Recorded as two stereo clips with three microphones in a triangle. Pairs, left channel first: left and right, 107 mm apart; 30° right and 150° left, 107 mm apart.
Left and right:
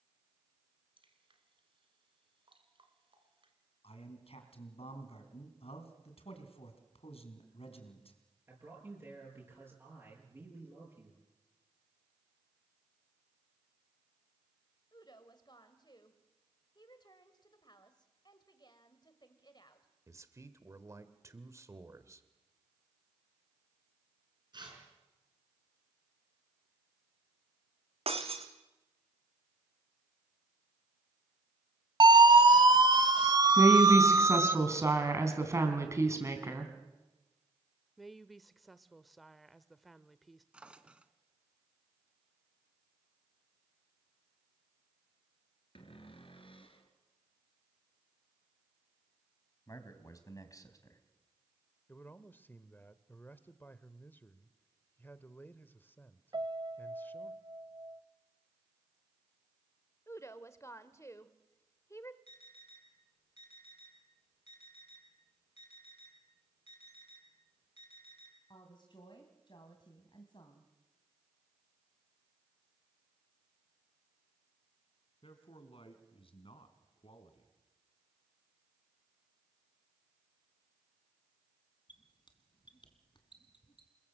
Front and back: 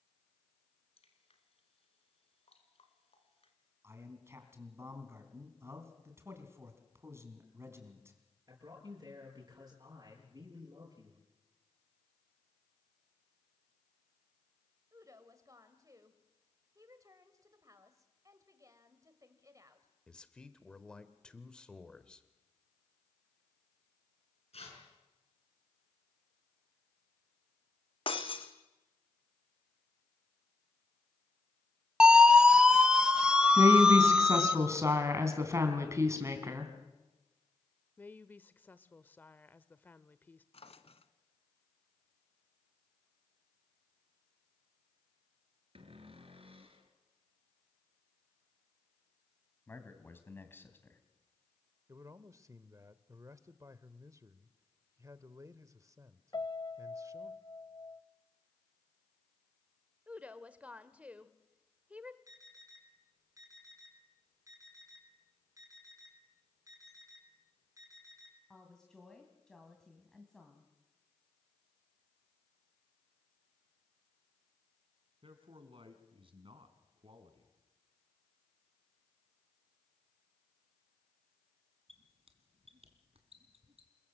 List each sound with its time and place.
1.0 s dripping: 55° right, 2.5 m
3.8 s a man speaking: 85° left, 3.5 m
8.5 s a man speaking: 155° right, 6.5 m
14.9 s a woman speaking: 105° left, 1.8 m
20.1 s a man speaking: 105° right, 1.3 m
24.5 s tearing paper: 45° right, 5.5 m
28.1 s breaking glass: 65° right, 1.7 m
32.0 s a siren: 130° right, 2 m; by 34.6 s 135° right, 0.9 m
33.6 s a woman speaking: 150° right, 3.5 m
38.0 s a woman speaking: straight ahead, 0.8 m
40.5 s a drawer: 10° right, 1.2 m
45.8 s a cupboard door: 120° left, 2.5 m
49.7 s a man speaking: 35° left, 2.5 m
51.9 s a man speaking: 145° left, 1.0 m
56.3 s a piano: 60° right, 1.1 m
60.1 s a woman speaking: 90° left, 1.1 m
62.3 s an alarm: 95° left, 5.5 m
68.5 s a woman speaking: 55° left, 2.5 m
75.2 s a man speaking: 120° left, 3 m
81.9 s a squeak: 130° left, 2 m